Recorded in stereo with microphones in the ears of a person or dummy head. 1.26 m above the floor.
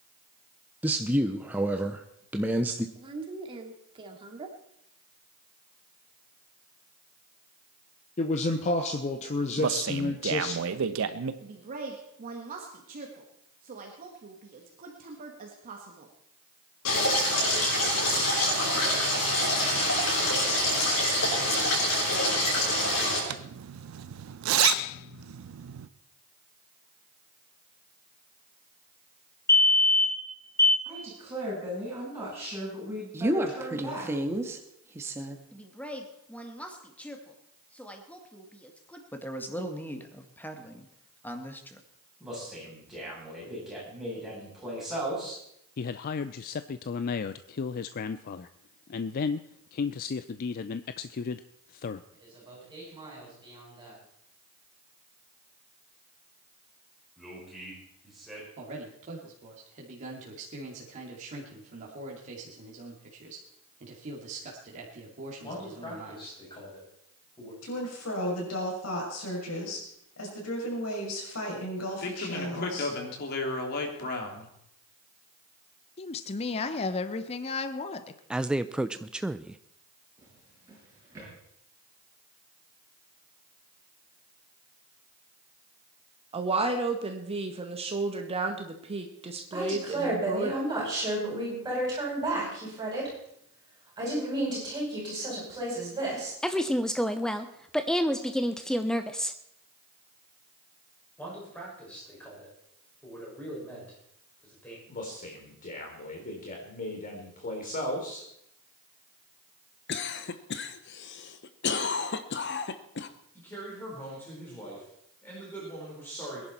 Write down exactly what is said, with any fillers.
This view, however, demands the London and the Alhambra? It was impossible to resist. The same damn way they get me. To be brave, one must be cheerful, so I hope you will be as good-tempered as possible. I declare, Benny, I'm not sure, but we. You are pretty back. Things, he said. To be brave, one must be cheerful. So I hope you will be as good. But there was little need of paddling on this trip. The same damn way they get made any place else. He had hired Giuseppe Tolomeo to kill his grandfather, and then came to see if the deed had been executed thoroughly. It is about eight miles beyond that. Loki, he said. Already, Teufelsbrust had begun to experience a kind of shrinking from the horrid faces in his own pictures, and to feel disgusted at the abortions in his own eyes. They called it. To and fro the dull thought surges, as the driven waves fight in gulfing channels. Bake them in a quick oven till they are a light brown. Seems to me I have everything I want. As they approach maturity. A wide-open V from the shoulder down to the peak displayed... I declare, Benny, I'm not sure, but we'd better turn back, he fretted. I didn't mean to take you to such a place as this. Everything was going well, but Anne was beginning to feel nervous. Want of practice, they called it. But what it really meant was that they... The same damn way they get made any place else. He carried her home to his wife, and the good woman was sorry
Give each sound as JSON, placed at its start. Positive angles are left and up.
{"t": 0.8, "sound": "a man speaking", "side_deg": -10, "distance_m": 0.8}
{"t": 3.0, "sound": "a woman speaking", "side_deg": -30, "distance_m": 2.5}
{"t": 8.2, "sound": "a man speaking", "side_deg": 40, "distance_m": 1.1}
{"t": 9.6, "sound": "a man speaking", "side_deg": -70, "distance_m": 1.1}
{"t": 11.4, "sound": "a woman speaking", "side_deg": -45, "distance_m": 1.8}
{"t": 16.9, "sound": "dripping", "side_deg": 85, "distance_m": 6.5}
{"t": 23.3, "sound": "a zipper", "side_deg": -85, "distance_m": 0.6}
{"t": 29.5, "sound": "a fire alarm", "side_deg": 15, "distance_m": 2.0}
{"t": 30.9, "sound": "a woman speaking", "side_deg": -15, "distance_m": 10.0}
{"t": 33.1, "sound": "a woman speaking", "side_deg": -15, "distance_m": 1.9}
{"t": 35.5, "sound": "a woman speaking", "side_deg": 10, "distance_m": 1.8}
{"t": 39.1, "sound": "a man speaking", "side_deg": 10, "distance_m": 1.8}
{"t": 42.2, "sound": "a man speaking", "side_deg": 0, "distance_m": 8.5}
{"t": 45.8, "sound": "a man speaking", "side_deg": 55, "distance_m": 0.5}
{"t": 52.1, "sound": "a man speaking", "side_deg": -25, "distance_m": 8.0}
{"t": 57.2, "sound": "a man speaking", "side_deg": 0, "distance_m": 5.5}
{"t": 58.6, "sound": "a man speaking", "side_deg": -40, "distance_m": 2.5}
{"t": 65.4, "sound": "a man speaking", "side_deg": 25, "distance_m": 8.0}
{"t": 67.6, "sound": "a woman speaking", "side_deg": 90, "distance_m": 6.0}
{"t": 72.0, "sound": "a man speaking", "side_deg": 60, "distance_m": 3.0}
{"t": 76.0, "sound": "a woman speaking", "side_deg": 35, "distance_m": 0.9}
{"t": 78.3, "sound": "a man speaking", "side_deg": -5, "distance_m": 0.5}
{"t": 80.2, "sound": "a drawer", "side_deg": -15, "distance_m": 7.5}
{"t": 86.3, "sound": "a woman speaking", "side_deg": -30, "distance_m": 1.8}
{"t": 89.5, "sound": "a woman speaking", "side_deg": -20, "distance_m": 9.0}
{"t": 96.4, "sound": "a woman speaking", "side_deg": 5, "distance_m": 1.0}
{"t": 101.2, "sound": "a man speaking", "side_deg": 10, "distance_m": 6.5}
{"t": 104.9, "sound": "a man speaking", "side_deg": 45, "distance_m": 3.5}
{"t": 109.9, "sound": "a cough", "side_deg": 55, "distance_m": 1.1}
{"t": 113.3, "sound": "a man speaking", "side_deg": 10, "distance_m": 4.5}